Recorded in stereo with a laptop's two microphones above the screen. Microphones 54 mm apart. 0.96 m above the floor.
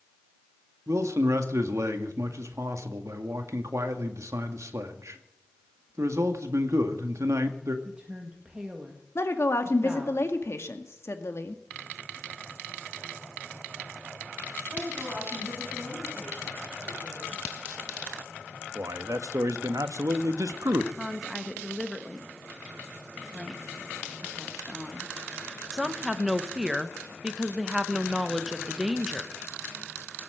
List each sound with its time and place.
0.9 s a man speaking: 70° right (ahead or behind), 1.9 m
7.8 s a woman speaking: 20° right (ahead or behind), 1.5 m
9.2 s a woman speaking: 60° left (ahead or behind), 2 m
14.7 s a woman speaking: 35° right (ahead or behind), 9 m
18.8 s a man speaking: 80° right, 0.9 m
20.9 s a woman speaking: centre (ahead or behind), 0.9 m
25.7 s a woman speaking: 15° right (ahead or behind), 0.8 m